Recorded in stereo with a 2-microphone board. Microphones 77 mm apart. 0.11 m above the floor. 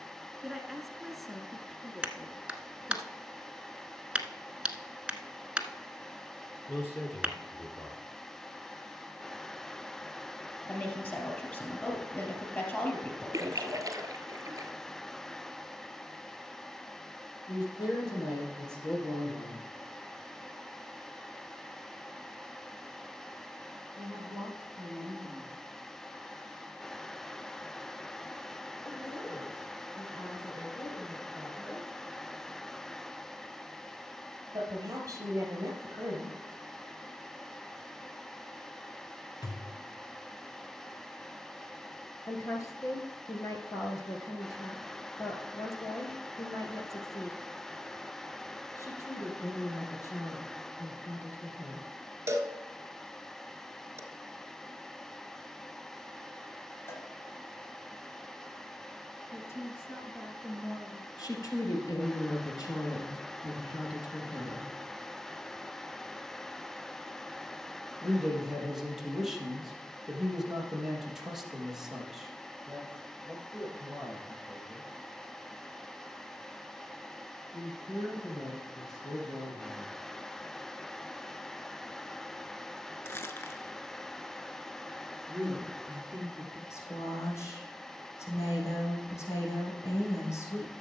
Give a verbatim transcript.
Yet I ask myself repeatedly, does Well said, Go- Gopal. I'm making several trips in the boat. Then it could catch all your people, couldn't you? It was clear as mud, but still blinded me. We have walked for a long time. Oh, really? The clouds are over and the proper? But perhaps we never met the crew. And practically, we might fall into a cunning trap, but once there, we might not succeed. She treated Billy like a child and prattled with her. But he sat back and moaned. She treated Billy like a child and prattled with her. Wyndham had his intuitions, but he was not the man to trust them as such. That, that's clear from mine, Composer. It was clear as the night, but still blinded me. Really? I think the big squash, tomato, potato, and sweet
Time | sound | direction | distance
0.4 | a woman speaking | centre (ahead or behind) | 1.1 m
2.0 | a clap | 15° right (ahead or behind) | 0.9 m
6.7 | a man speaking | 25° left (ahead or behind) | 2.0 m
10.7 | a woman speaking | 25° left (ahead or behind) | 3 m
13.3 | a splash | 50° right (ahead or behind) | 1.0 m
17.5 | a man speaking | 60° left (ahead or behind) | 3.5 m
24.0 | a woman speaking | 10° right (ahead or behind) | 5 m
28.9 | a woman speaking | 40° left (ahead or behind) | 2.5 m
34.5 | a woman speaking | 45° right (ahead or behind) | 3 m
39.4 | a thud | 70° left (ahead or behind) | 2 m
42.3 | a woman speaking | 45° left (ahead or behind) | 1.7 m
48.8 | a woman speaking | 35° left (ahead or behind) | 2.5 m
52.3 | a cowbell | 40° right (ahead or behind) | 1.3 m
56.9 | a cowbell | 35° left (ahead or behind) | 2.0 m
59.3 | a woman speaking | 35° left (ahead or behind) | 1.9 m
61.2 | a woman speaking | 50° left (ahead or behind) | 3 m
68.0 | a man speaking | 5° right (ahead or behind) | 3.5 m
72.7 | a man speaking | 15° left (ahead or behind) | 5.5 m
77.5 | a man speaking | 55° left (ahead or behind) | 3 m
83.0 | crumpling | 35° left (ahead or behind) | 0.8 m
85.3 | a woman speaking | 20° right (ahead or behind) | 1.8 m
86.7 | a woman speaking | 40° left (ahead or behind) | 4.5 m